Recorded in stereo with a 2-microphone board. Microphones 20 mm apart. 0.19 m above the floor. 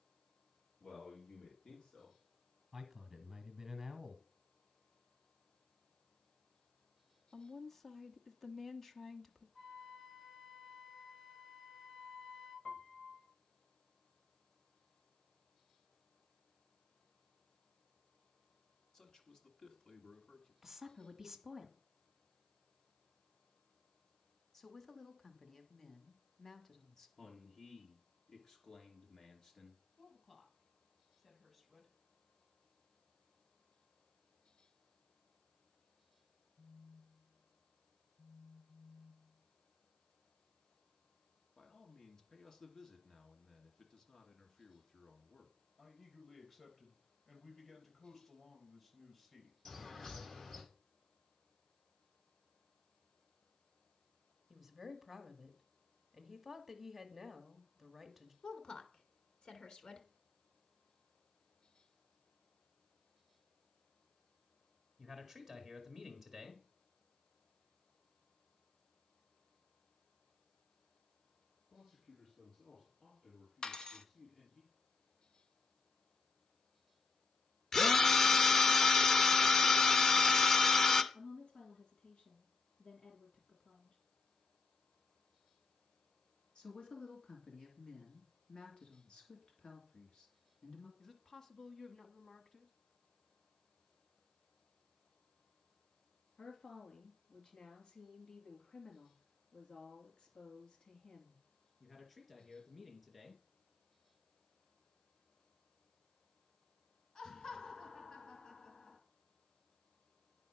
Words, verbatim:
Well, you may think so. I thought it might have been an owl. On one side is the man trying to put... Such was the fifth labor of Hercules. The supper would be spoiled. So with a little company of men mounted on the... On he, exclaimed Manston. Twelve o'clock, said Hurstwood. By all means, pay us a visit now and then, if it does not interfere with your own work. I eagerly accepted, and we began to coast along this new sea. He was very proud of it, and he thought that he had now the right to... Twelve o'clock, said Hurstwood. You had a treat, I hear, at the meeting today. Prosecutors themselves often refuse to proceed, and he... A moment's final hesitation, then Edward took the plunge. So with a little company of men mounted on swift palfreys, and among... Is it possible you have not remarked it? Her folly, which now seemed even criminal, was all exposed to him. You had a treat, I hear, at the meeting today.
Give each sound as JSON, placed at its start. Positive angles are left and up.
{"t": 0.8, "sound": "a man speaking", "side_deg": 60, "distance_m": 4.0}
{"t": 2.7, "sound": "a man speaking", "side_deg": -20, "distance_m": 1.6}
{"t": 7.3, "sound": "a woman speaking", "side_deg": 15, "distance_m": 1.0}
{"t": 9.6, "sound": "a flute", "side_deg": 15, "distance_m": 4.0}
{"t": 12.7, "sound": "a piano", "side_deg": 70, "distance_m": 1.7}
{"t": 18.9, "sound": "a man speaking", "side_deg": 40, "distance_m": 1.8}
{"t": 20.6, "sound": "a woman speaking", "side_deg": -10, "distance_m": 1.5}
{"t": 24.5, "sound": "a woman speaking", "side_deg": 20, "distance_m": 1.1}
{"t": 27.2, "sound": "a man speaking", "side_deg": 35, "distance_m": 3.0}
{"t": 30.0, "sound": "a woman speaking", "side_deg": 10, "distance_m": 5.0}
{"t": 36.6, "sound": "a phone buzzing", "side_deg": 50, "distance_m": 0.9}
{"t": 41.6, "sound": "a man speaking", "side_deg": 35, "distance_m": 2.0}
{"t": 45.8, "sound": "a man speaking", "side_deg": 15, "distance_m": 4.0}
{"t": 49.6, "sound": "a bird", "side_deg": 35, "distance_m": 7.0}
{"t": 54.5, "sound": "a woman speaking", "side_deg": -10, "distance_m": 1.3}
{"t": 58.4, "sound": "a woman speaking", "side_deg": 55, "distance_m": 1.8}
{"t": 65.0, "sound": "a man speaking", "side_deg": 0, "distance_m": 1.6}
{"t": 71.7, "sound": "a man speaking", "side_deg": 35, "distance_m": 4.0}
{"t": 73.6, "sound": "cutlery clinking", "side_deg": 40, "distance_m": 0.7}
{"t": 77.7, "sound": "a drill", "side_deg": 30, "distance_m": 0.7}
{"t": 81.1, "sound": "a woman speaking", "side_deg": 65, "distance_m": 3.0}
{"t": 86.5, "sound": "a woman speaking", "side_deg": 55, "distance_m": 2.0}
{"t": 91.0, "sound": "a woman speaking", "side_deg": 30, "distance_m": 1.3}
{"t": 96.4, "sound": "a woman speaking", "side_deg": 50, "distance_m": 3.0}
{"t": 101.8, "sound": "a man speaking", "side_deg": 5, "distance_m": 4.0}
{"t": 107.2, "sound": "laughter", "side_deg": 50, "distance_m": 2.5}